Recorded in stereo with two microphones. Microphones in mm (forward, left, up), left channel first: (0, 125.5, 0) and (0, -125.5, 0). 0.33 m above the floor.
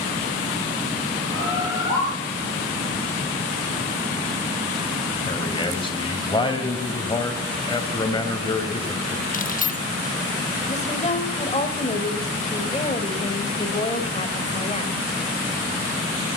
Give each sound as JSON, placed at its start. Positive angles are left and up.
{"t": 1.3, "sound": "a bird", "side_deg": -15, "distance_m": 6.5}
{"t": 5.3, "sound": "a man speaking", "side_deg": 20, "distance_m": 1.8}
{"t": 9.3, "sound": "keys jangling", "side_deg": 30, "distance_m": 0.6}
{"t": 10.7, "sound": "a woman speaking", "side_deg": 25, "distance_m": 1.3}